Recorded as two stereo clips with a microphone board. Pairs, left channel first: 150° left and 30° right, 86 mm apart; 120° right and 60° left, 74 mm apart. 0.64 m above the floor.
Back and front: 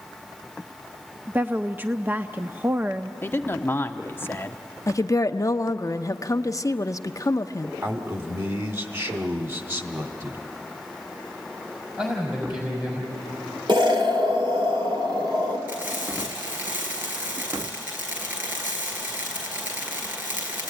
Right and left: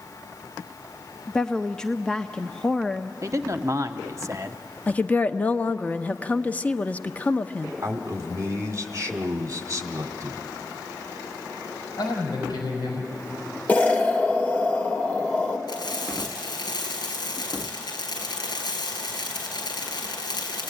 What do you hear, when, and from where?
1.3 s a woman speaking: 55° right, 0.5 m
3.2 s a man speaking: 95° left, 0.9 m
4.9 s a woman speaking: straight behind, 0.7 m
7.8 s a man speaking: 20° left, 2.0 m
12.0 s a man speaking: 95° right, 4.5 m
13.7 s an explosion: 50° right, 2 m
15.7 s frying: 95° right, 6 m